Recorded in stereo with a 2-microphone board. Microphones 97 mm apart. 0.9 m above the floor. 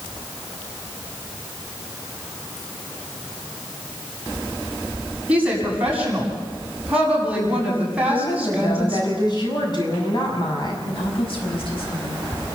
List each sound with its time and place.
5.3 s a woman speaking: 15° right (ahead or behind), 7 m
8.1 s a woman speaking: 45° left (ahead or behind), 6 m
10.9 s a woman speaking: 65° left (ahead or behind), 6.5 m